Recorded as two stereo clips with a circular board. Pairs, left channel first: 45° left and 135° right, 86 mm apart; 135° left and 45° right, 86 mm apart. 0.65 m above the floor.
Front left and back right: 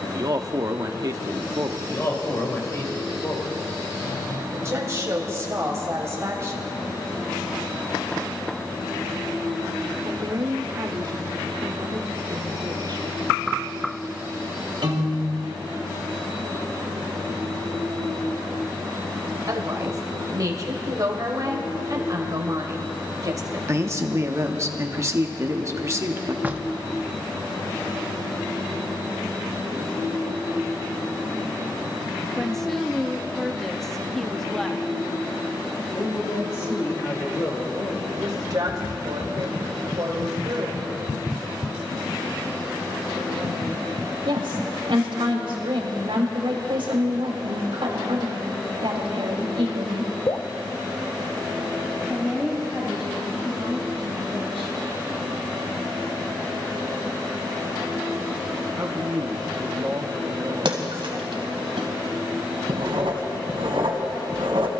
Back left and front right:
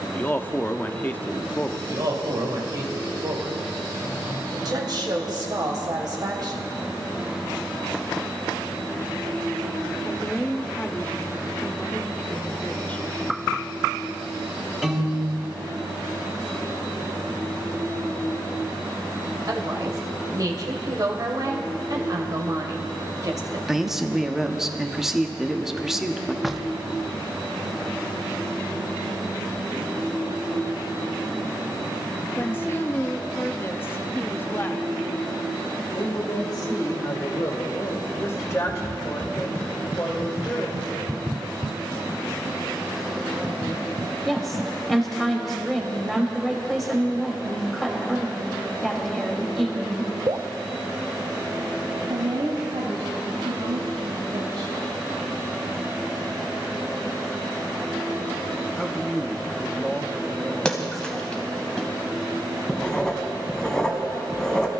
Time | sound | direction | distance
0.1 | a man speaking | 165° right | 0.8 m
1.9 | a man speaking | 10° right | 3.5 m
4.5 | a woman speaking | 80° right | 3 m
10.0 | a woman speaking | 155° right | 1.8 m
14.8 | a piano | 125° right | 3.5 m
19.5 | a woman speaking | 90° right | 2.5 m
23.7 | a man speaking | 130° right | 1.2 m
26.4 | knocking | 130° right | 0.6 m
32.4 | a woman speaking | 125° left | 0.7 m
35.9 | a man speaking | 95° left | 3 m
38.1 | a woman speaking | 170° right | 2.5 m
44.2 | a woman speaking | 135° right | 3.5 m
50.3 | dripping | straight ahead | 0.6 m
52.1 | a woman speaking | 40° right | 4 m
58.8 | a man speaking | 135° right | 1.1 m
60.6 | a splash | 145° right | 2 m
62.7 | writing | 145° right | 2 m